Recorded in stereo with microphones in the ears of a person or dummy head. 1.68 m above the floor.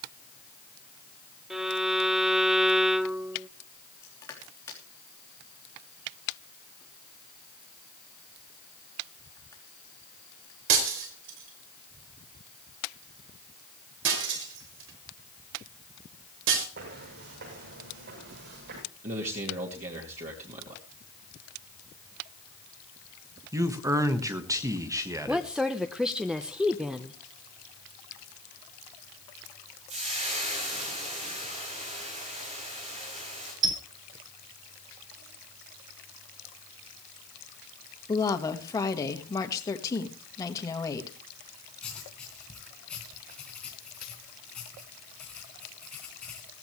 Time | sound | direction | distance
1.5 | a violin | centre (ahead or behind) | 0.8 m
4.0 | crushing | 20° left (ahead or behind) | 3.5 m
10.7 | breaking glass | 70° right (ahead or behind) | 3.5 m
16.8 | footsteps | 60° right (ahead or behind) | 6.5 m
19.0 | a man speaking | 40° right (ahead or behind) | 2.5 m
23.5 | a man speaking | 15° right (ahead or behind) | 1.5 m
25.3 | a woman speaking | 5° right (ahead or behind) | 1.0 m
29.9 | frying | 35° right (ahead or behind) | 5.5 m
33.6 | a squeak | 25° right (ahead or behind) | 0.7 m
38.1 | a woman speaking | 20° left (ahead or behind) | 1.8 m
41.8 | writing | 10° left (ahead or behind) | 3.5 m